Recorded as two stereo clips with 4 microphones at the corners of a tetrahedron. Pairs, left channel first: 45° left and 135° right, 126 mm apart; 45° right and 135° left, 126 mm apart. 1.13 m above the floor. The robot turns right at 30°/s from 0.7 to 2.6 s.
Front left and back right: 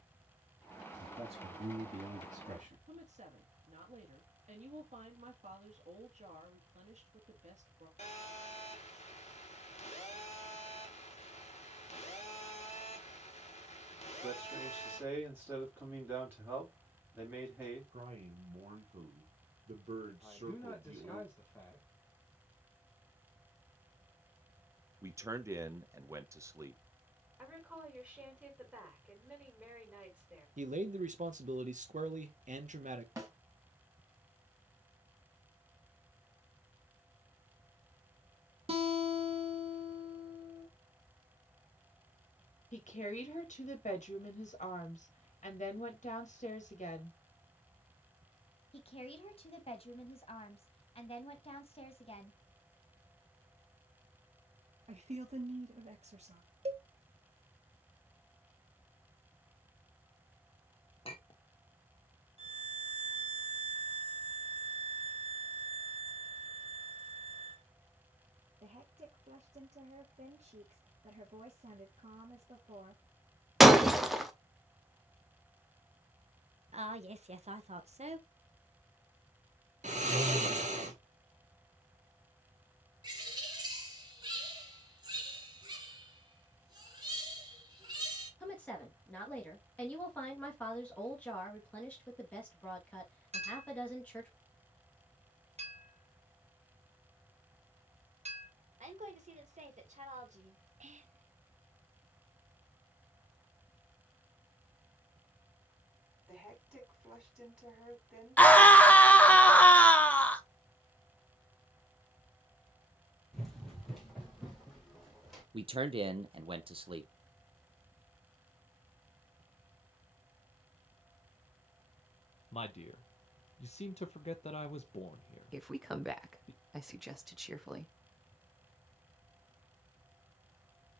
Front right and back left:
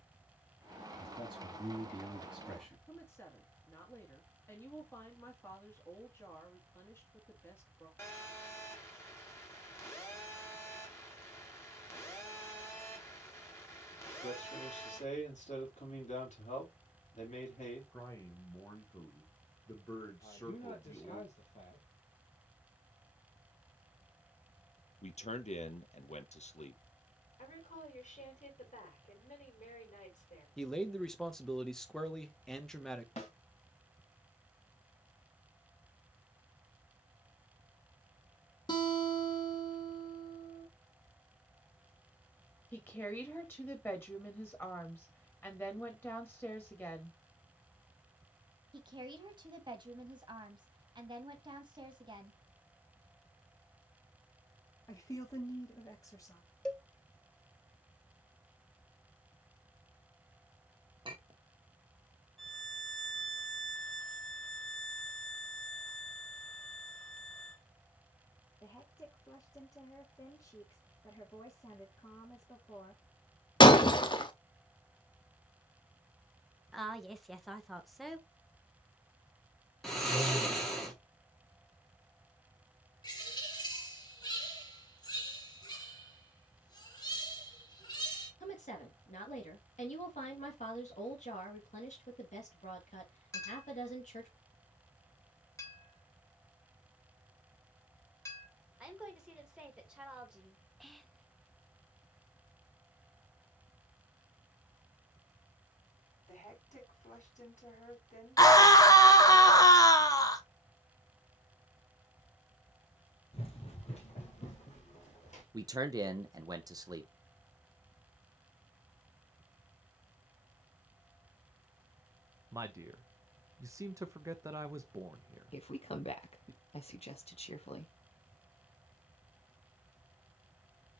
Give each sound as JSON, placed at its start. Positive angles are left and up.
{"t": 1.0, "sound": "a man speaking", "azimuth_deg": 180, "distance_m": 2.5}
{"t": 2.9, "sound": "a woman speaking", "azimuth_deg": -115, "distance_m": 1.9}
{"t": 8.0, "sound": "a phone buzzing", "azimuth_deg": 25, "distance_m": 1.3}
{"t": 14.2, "sound": "a man speaking", "azimuth_deg": -60, "distance_m": 3.0}
{"t": 17.9, "sound": "a man speaking", "azimuth_deg": -110, "distance_m": 1.0}
{"t": 20.2, "sound": "a man speaking", "azimuth_deg": -25, "distance_m": 1.6}
{"t": 25.0, "sound": "a man speaking", "azimuth_deg": -70, "distance_m": 0.7}
{"t": 27.4, "sound": "a woman speaking", "azimuth_deg": -55, "distance_m": 3.0}
{"t": 30.6, "sound": "a man speaking", "azimuth_deg": -130, "distance_m": 0.8}
{"t": 33.2, "sound": "a snare drum", "azimuth_deg": -70, "distance_m": 2.5}
{"t": 38.7, "sound": "a guitar", "azimuth_deg": -95, "distance_m": 2.0}
{"t": 42.7, "sound": "a woman speaking", "azimuth_deg": 30, "distance_m": 1.6}
{"t": 48.7, "sound": "a woman speaking", "azimuth_deg": 85, "distance_m": 1.2}
{"t": 54.9, "sound": "a woman speaking", "azimuth_deg": -110, "distance_m": 1.6}
{"t": 56.6, "sound": "a cowbell", "azimuth_deg": -125, "distance_m": 0.5}
{"t": 61.0, "sound": "a clink", "azimuth_deg": 85, "distance_m": 0.9}
{"t": 62.4, "sound": "a violin", "azimuth_deg": -130, "distance_m": 1.1}
{"t": 68.6, "sound": "a woman speaking", "azimuth_deg": -110, "distance_m": 1.5}
{"t": 73.6, "sound": "breaking glass", "azimuth_deg": -50, "distance_m": 0.7}
{"t": 76.7, "sound": "a woman speaking", "azimuth_deg": -135, "distance_m": 0.8}
{"t": 79.8, "sound": "snoring", "azimuth_deg": -130, "distance_m": 1.7}
{"t": 83.0, "sound": "a bird", "azimuth_deg": -90, "distance_m": 1.6}
{"t": 88.4, "sound": "a woman speaking", "azimuth_deg": -35, "distance_m": 2.0}
{"t": 93.3, "sound": "a clink", "azimuth_deg": -110, "distance_m": 2.0}
{"t": 98.8, "sound": "a woman speaking", "azimuth_deg": -140, "distance_m": 1.8}
{"t": 100.8, "sound": "whispering", "azimuth_deg": -135, "distance_m": 0.5}
{"t": 106.3, "sound": "a woman speaking", "azimuth_deg": -60, "distance_m": 3.0}
{"t": 108.4, "sound": "a scream", "azimuth_deg": -25, "distance_m": 0.7}
{"t": 113.3, "sound": "running footsteps", "azimuth_deg": -40, "distance_m": 1.7}
{"t": 115.5, "sound": "a man speaking", "azimuth_deg": -170, "distance_m": 0.6}
{"t": 122.5, "sound": "a man speaking", "azimuth_deg": 70, "distance_m": 0.5}
{"t": 125.5, "sound": "a woman speaking", "azimuth_deg": -50, "distance_m": 0.8}